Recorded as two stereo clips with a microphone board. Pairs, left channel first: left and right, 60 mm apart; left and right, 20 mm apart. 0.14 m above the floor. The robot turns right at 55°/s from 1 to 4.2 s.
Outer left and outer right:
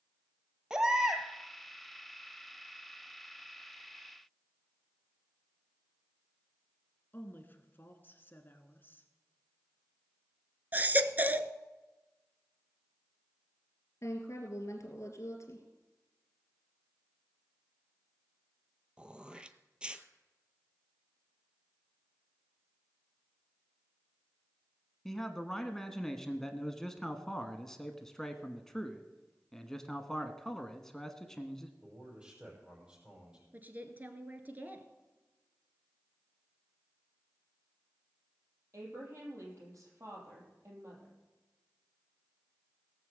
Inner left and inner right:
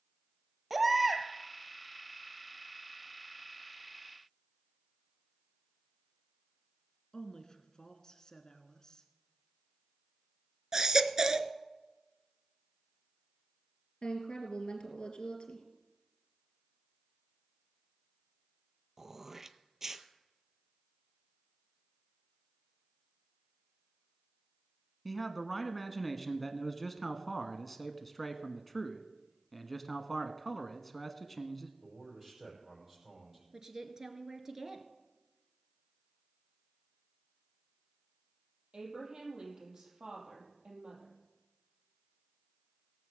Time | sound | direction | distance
0.7 | a baby crying | 10° right (ahead or behind) | 1.4 m
7.1 | a woman speaking | 35° left (ahead or behind) | 1.4 m
10.7 | a baby crying | 30° right (ahead or behind) | 0.6 m
14.0 | a woman speaking | 55° left (ahead or behind) | 3 m
19.0 | throat clearing | 20° right (ahead or behind) | 0.7 m
25.1 | a man speaking | 5° left (ahead or behind) | 1.1 m
31.8 | a man speaking | 15° right (ahead or behind) | 5.5 m
33.5 | a woman speaking | 30° right (ahead or behind) | 1.7 m
38.7 | a woman speaking | 55° right (ahead or behind) | 5 m